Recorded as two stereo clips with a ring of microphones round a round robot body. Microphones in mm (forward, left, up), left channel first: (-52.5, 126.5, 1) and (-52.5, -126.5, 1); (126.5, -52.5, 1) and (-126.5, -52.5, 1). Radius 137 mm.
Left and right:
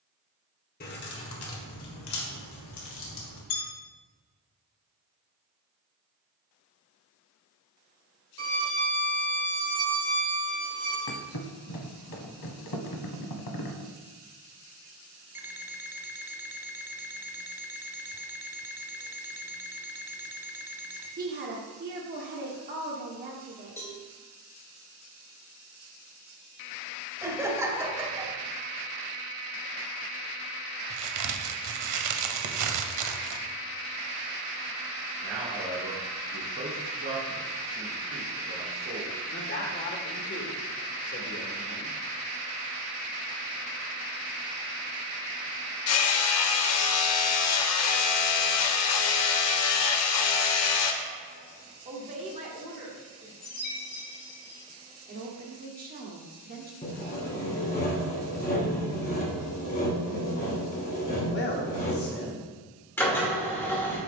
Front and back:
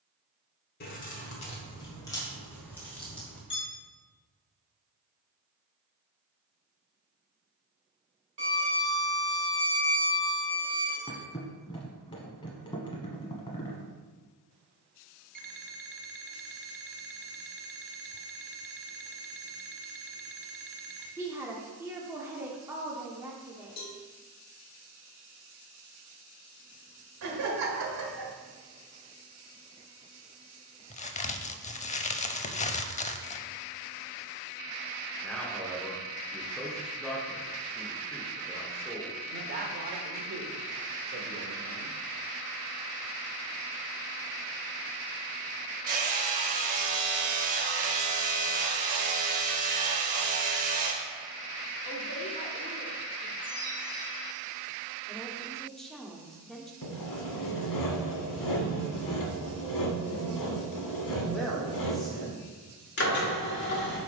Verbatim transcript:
He had a fearful headache all day yesterday. Now, however, he approaches the darkness through the streets of Black Soul. And that's all I can do, said the old man. Obey my orders. Let them take shelves, then... Where are we, Sid?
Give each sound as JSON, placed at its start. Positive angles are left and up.
{"t": 0.8, "sound": "keys jangling", "azimuth_deg": 45, "distance_m": 1.0}
{"t": 3.5, "sound": "a bell", "azimuth_deg": 70, "distance_m": 3.0}
{"t": 8.4, "sound": "a violin", "azimuth_deg": -120, "distance_m": 2.5}
{"t": 11.1, "sound": "a thud", "azimuth_deg": 75, "distance_m": 0.8}
{"t": 15.3, "sound": "an alarm clock", "azimuth_deg": -170, "distance_m": 1.2}
{"t": 21.2, "sound": "a woman speaking", "azimuth_deg": -105, "distance_m": 0.9}
{"t": 23.8, "sound": "a cowbell", "azimuth_deg": 10, "distance_m": 1.6}
{"t": 27.2, "sound": "laughter", "azimuth_deg": -170, "distance_m": 1.5}
{"t": 30.9, "sound": "a crack", "azimuth_deg": -65, "distance_m": 0.6}
{"t": 35.2, "sound": "a man speaking", "azimuth_deg": -85, "distance_m": 1.3}
{"t": 39.3, "sound": "a man speaking", "azimuth_deg": 130, "distance_m": 1.2}
{"t": 45.9, "sound": "hammering", "azimuth_deg": 115, "distance_m": 0.6}
{"t": 51.9, "sound": "a woman speaking", "azimuth_deg": -45, "distance_m": 1.4}
{"t": 53.4, "sound": "a chime", "azimuth_deg": 75, "distance_m": 2.5}
{"t": 55.1, "sound": "a woman speaking", "azimuth_deg": -85, "distance_m": 1.1}
{"t": 56.8, "sound": "sawing", "azimuth_deg": 25, "distance_m": 1.3}
{"t": 61.2, "sound": "a man speaking", "azimuth_deg": 90, "distance_m": 1.0}
{"t": 63.0, "sound": "a drill", "azimuth_deg": 10, "distance_m": 1.5}